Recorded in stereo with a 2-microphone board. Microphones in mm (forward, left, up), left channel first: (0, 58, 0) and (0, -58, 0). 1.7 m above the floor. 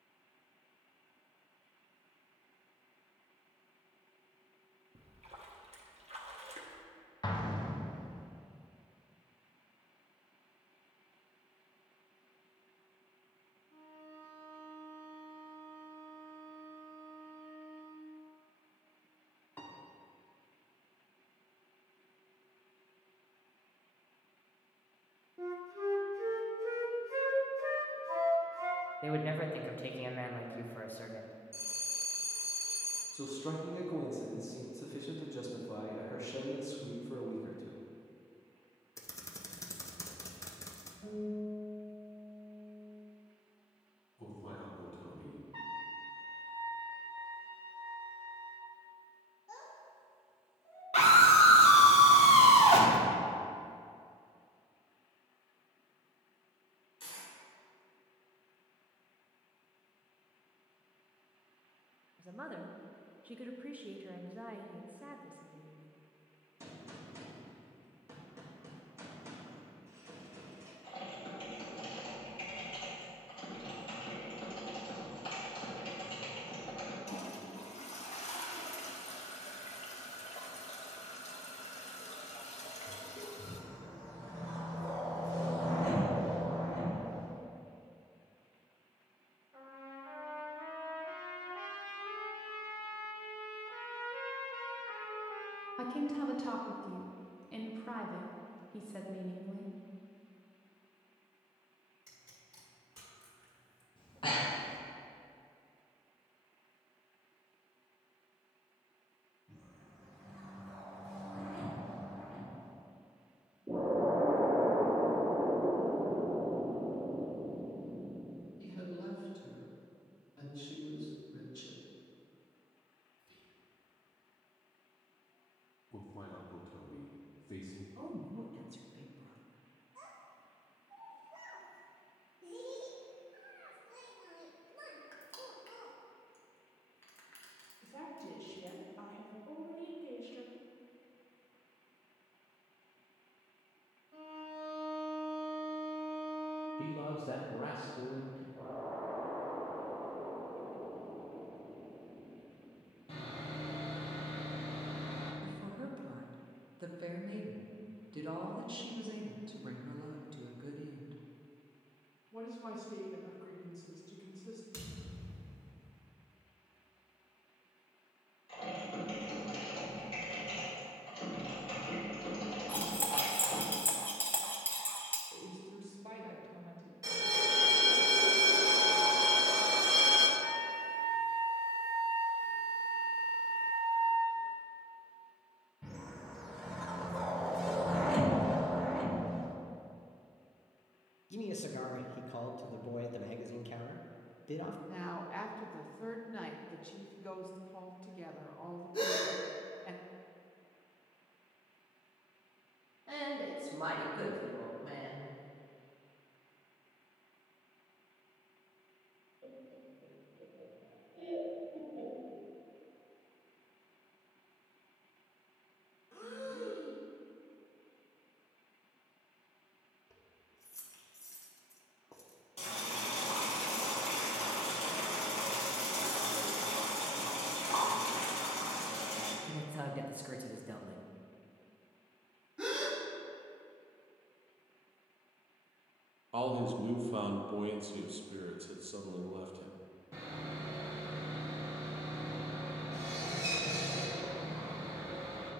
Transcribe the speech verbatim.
They would never think of taking a man like you for a servant. So striking a coincidence seemed sufficient to justify a Herschelian sweep for a week or two. Both my uncle Tony As a mother, she could appreciate her anxiety and sadness in the evening. I came to have a talk with you, in private, he said meaningly. He had left her, and she was wretched. Both my uncle Tony facing. Oh no, answer big brother. The fact is, yet I have already engaged her. He loves that rascal. The fair maiden did all that she was able to bring her love to a good end. What is my statement of grievances to consist of? It was through spite I tormented. Give me a cigar, he called to the boy at the magazine counter. Bid off. Now, after the third night, the chief goes to pull together all the people and... And it's mighty good for you, old man. At the skirts of his doublet. All his newfound buoyancy of spirits had suddenly left him.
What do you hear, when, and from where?
5.0 s a splash: 65° right (ahead or behind), 0.8 m
7.2 s an explosion: 40° left (ahead or behind), 0.6 m
13.7 s a violin: 70° left (ahead or behind), 1.7 m
19.6 s a piano: 15° left (ahead or behind), 0.7 m
25.4 s a flute: 30° right (ahead or behind), 0.6 m
29.0 s a man speaking: 15° left (ahead or behind), 0.6 m
31.5 s a bell: 20° right (ahead or behind), 0.7 m
33.1 s a man speaking: 25° left (ahead or behind), 1.0 m
39.0 s typing on a keyboard: 25° left (ahead or behind), 0.5 m
41.0 s a guitar: 80° left, 2 m
44.2 s a man speaking: 80° left, 1.9 m
45.5 s a trumpet: 50° right (ahead or behind), 1.3 m
49.5 s a child speaking: 25° left (ahead or behind), 1.0 m
50.9 s a scream: 75° left (ahead or behind), 1.4 m
57.0 s a dropped coin: 50° left (ahead or behind), 2.0 m
62.2 s a woman speaking: 15° right (ahead or behind), 0.5 m
66.6 s a gunshot: 25° right (ahead or behind), 1.2 m
70.8 s typing on a keyboard: 50° left (ahead or behind), 1.8 m
77.1 s a toilet flushing: 75° left (ahead or behind), 0.7 m
83.4 s a whoosh: 30° left (ahead or behind), 1.9 m
89.5 s a trumpet: 30° right (ahead or behind), 1.5 m
95.8 s a woman speaking: 5° left (ahead or behind), 0.6 m
102.1 s a pop: 30° right (ahead or behind), 1.6 m
104.0 s breathing: 45° left (ahead or behind), 1.0 m
109.5 s a whoosh: 5° left (ahead or behind), 1.6 m
113.7 s an explosion: 30° right (ahead or behind), 1.4 m
118.6 s a woman speaking: 35° left (ahead or behind), 2 m
123.2 s whispering: 50° right (ahead or behind), 0.9 m
125.9 s a man speaking: 45° left (ahead or behind), 0.6 m
128.0 s a woman speaking: 70° right (ahead or behind), 1.3 m
129.9 s a child speaking: 45° right (ahead or behind), 1.0 m
135.1 s crushing: 20° left (ahead or behind), 1.2 m
137.8 s a woman speaking: 25° left (ahead or behind), 1.5 m
144.1 s a violin: 60° right (ahead or behind), 1.2 m
146.8 s a man speaking: 60° left (ahead or behind), 0.6 m
148.5 s an explosion: 15° left (ahead or behind), 2 m
153.1 s sawing: 60° left (ahead or behind), 1.2 m
155.4 s a woman speaking: 45° right (ahead or behind), 0.9 m
162.3 s a woman speaking: 30° left (ahead or behind), 1.3 m
164.7 s a thud: 25° left (ahead or behind), 1.4 m
168.5 s typing on a keyboard: 55° left (ahead or behind), 2 m
172.7 s cutlery clinking: 15° left (ahead or behind), 0.8 m
175.3 s a woman speaking: 65° right (ahead or behind), 0.9 m
177.0 s a bell: 30° right (ahead or behind), 0.7 m
180.4 s a flute: 25° left (ahead or behind), 2.5 m
185.8 s a whoosh: 5° right (ahead or behind), 0.8 m
191.3 s a man speaking: 85° left, 0.5 m
194.9 s a woman speaking: 10° left (ahead or behind), 0.6 m
198.9 s a gasp: 50° left (ahead or behind), 1.0 m
203.1 s a woman speaking: 40° right (ahead or behind), 1.2 m
209.4 s laughter: 70° right (ahead or behind), 1.2 m
216.1 s breathing: 20° left (ahead or behind), 0.6 m
220.1 s keys jangling: 30° left (ahead or behind), 0.8 m
222.6 s boiling: 70° left (ahead or behind), 1.4 m
229.4 s a man speaking: 15° right (ahead or behind), 0.6 m
232.6 s a gasp: 10° right (ahead or behind), 0.8 m
236.3 s a man speaking: 60° right (ahead or behind), 0.6 m
240.1 s sawing: 25° right (ahead or behind), 1.2 m